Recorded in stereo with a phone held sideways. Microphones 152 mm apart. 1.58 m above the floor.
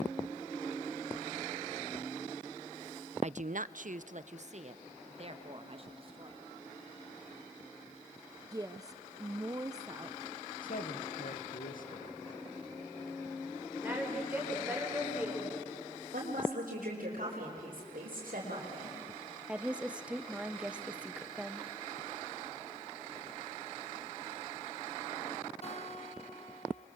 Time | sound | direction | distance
3.2 | a woman speaking | 50° right (ahead or behind) | 0.6 m
8.5 | a woman speaking | 25° right (ahead or behind) | 0.6 m
10.6 | a man speaking | 70° left (ahead or behind) | 1.5 m
13.7 | a woman speaking | 15° right (ahead or behind) | 6 m
16.1 | a woman speaking | 80° right | 4 m
19.5 | a woman speaking | 10° right (ahead or behind) | 0.9 m
25.6 | a guitar | 45° left (ahead or behind) | 2.0 m